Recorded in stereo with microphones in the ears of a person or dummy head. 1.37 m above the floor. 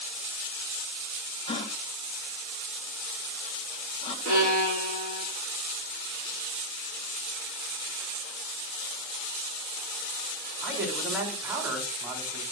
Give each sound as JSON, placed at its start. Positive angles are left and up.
{"t": 1.5, "sound": "a gasp", "side_deg": 35, "distance_m": 1.7}
{"t": 4.2, "sound": "a violin", "side_deg": 70, "distance_m": 8.5}
{"t": 10.6, "sound": "a man speaking", "side_deg": -5, "distance_m": 3.5}